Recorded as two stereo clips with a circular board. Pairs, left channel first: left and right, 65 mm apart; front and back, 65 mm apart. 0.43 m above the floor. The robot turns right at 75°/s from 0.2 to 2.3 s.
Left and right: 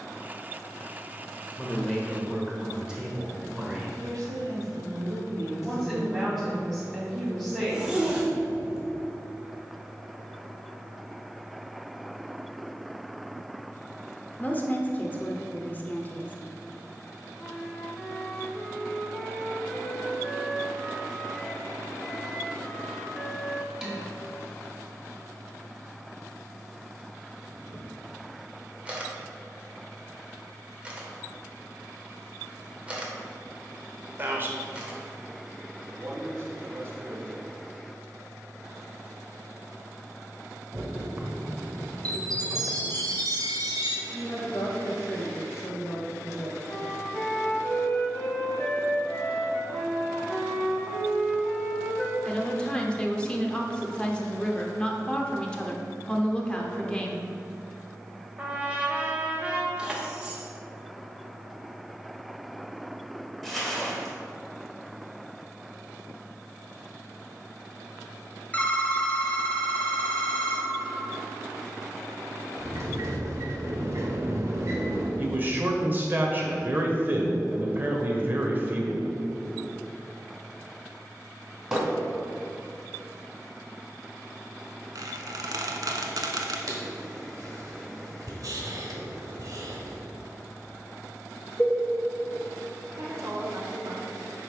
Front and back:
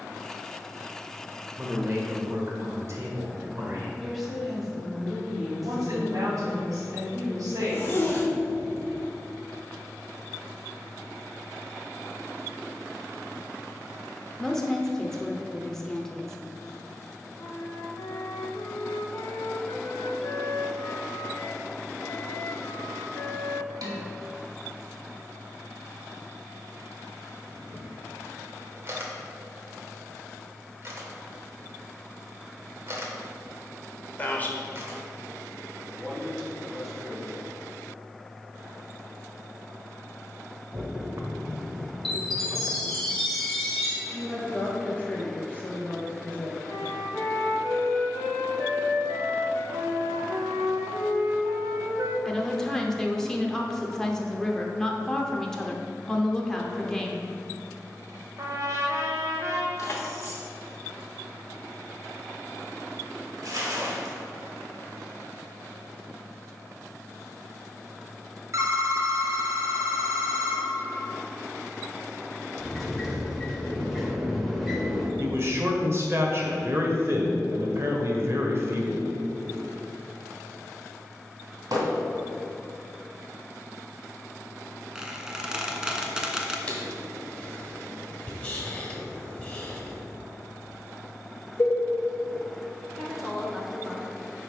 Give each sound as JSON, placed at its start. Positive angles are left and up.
{"t": 1.6, "sound": "a man speaking", "azimuth_deg": 140, "distance_m": 1.8}
{"t": 4.0, "sound": "a woman speaking", "azimuth_deg": -90, "distance_m": 1.9}
{"t": 5.6, "sound": "a woman speaking", "azimuth_deg": -160, "distance_m": 2.0}
{"t": 7.7, "sound": "a zipper", "azimuth_deg": -15, "distance_m": 1.5}
{"t": 14.4, "sound": "a woman speaking", "azimuth_deg": 75, "distance_m": 0.8}
{"t": 17.4, "sound": "a flute", "azimuth_deg": 5, "distance_m": 0.7}
{"t": 23.8, "sound": "dishes clattering", "azimuth_deg": -170, "distance_m": 1.7}
{"t": 27.5, "sound": "a camera shutter", "azimuth_deg": -155, "distance_m": 1.2}
{"t": 34.2, "sound": "a man speaking", "azimuth_deg": -50, "distance_m": 1.2}
{"t": 35.9, "sound": "a man speaking", "azimuth_deg": -90, "distance_m": 1.7}
{"t": 40.7, "sound": "a splash", "azimuth_deg": -150, "distance_m": 0.9}
{"t": 42.0, "sound": "a chime", "azimuth_deg": -90, "distance_m": 2.0}
{"t": 44.0, "sound": "a woman speaking", "azimuth_deg": 60, "distance_m": 2.5}
{"t": 46.6, "sound": "a flute", "azimuth_deg": 30, "distance_m": 2.5}
{"t": 49.7, "sound": "a flute", "azimuth_deg": 180, "distance_m": 0.9}
{"t": 52.2, "sound": "a woman speaking", "azimuth_deg": 60, "distance_m": 0.8}
{"t": 58.4, "sound": "a trumpet", "azimuth_deg": -155, "distance_m": 1.3}
{"t": 59.8, "sound": "keys jangling", "azimuth_deg": -15, "distance_m": 1.2}
{"t": 63.4, "sound": "crumpling", "azimuth_deg": 180, "distance_m": 1.9}
{"t": 68.5, "sound": "a phone ringing", "azimuth_deg": 155, "distance_m": 1.3}
{"t": 72.6, "sound": "a sliding door", "azimuth_deg": -95, "distance_m": 1.4}
{"t": 75.2, "sound": "a man speaking", "azimuth_deg": -145, "distance_m": 1.3}
{"t": 81.7, "sound": "hammering", "azimuth_deg": -165, "distance_m": 2.5}
{"t": 85.0, "sound": "a squeak", "azimuth_deg": -105, "distance_m": 0.8}
{"t": 86.7, "sound": "writing", "azimuth_deg": -75, "distance_m": 1.7}
{"t": 91.6, "sound": "a cowbell", "azimuth_deg": 35, "distance_m": 1.7}
{"t": 93.0, "sound": "a woman speaking", "azimuth_deg": -95, "distance_m": 1.0}